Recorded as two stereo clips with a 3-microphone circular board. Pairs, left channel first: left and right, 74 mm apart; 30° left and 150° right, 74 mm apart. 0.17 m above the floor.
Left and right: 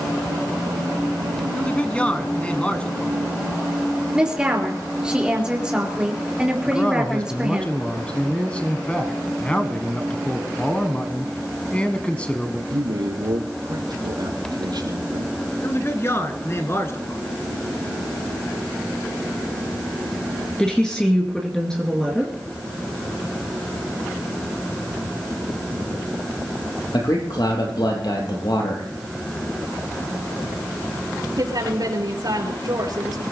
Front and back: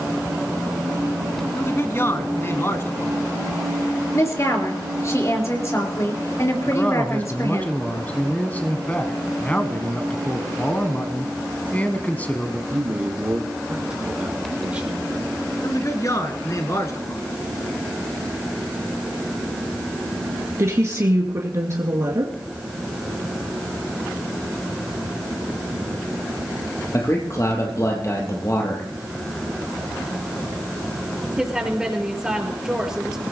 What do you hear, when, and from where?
1.5 s a man speaking: 30° left, 1.3 m
4.1 s a woman speaking: 15° right, 3.5 m
6.7 s a man speaking: 45° left, 1.2 m
12.7 s a man speaking: 75° right, 5.5 m
15.6 s a man speaking: 50° left, 1.9 m
20.6 s a woman speaking: 170° left, 2.5 m
26.9 s a man speaking: 70° left, 4 m
31.4 s a woman speaking: 70° right, 4 m